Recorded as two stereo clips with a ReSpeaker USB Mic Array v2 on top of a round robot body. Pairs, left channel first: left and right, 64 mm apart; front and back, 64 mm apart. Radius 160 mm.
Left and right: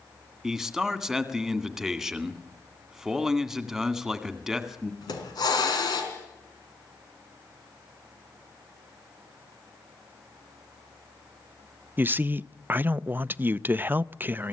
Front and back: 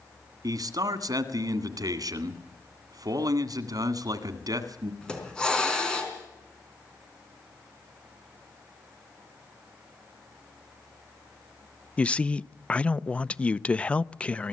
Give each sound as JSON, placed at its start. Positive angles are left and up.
{"t": 0.4, "sound": "a man speaking", "azimuth_deg": -175, "distance_m": 2.0}
{"t": 5.0, "sound": "a hiss", "azimuth_deg": 75, "distance_m": 4.0}
{"t": 12.0, "sound": "a man speaking", "azimuth_deg": -60, "distance_m": 0.7}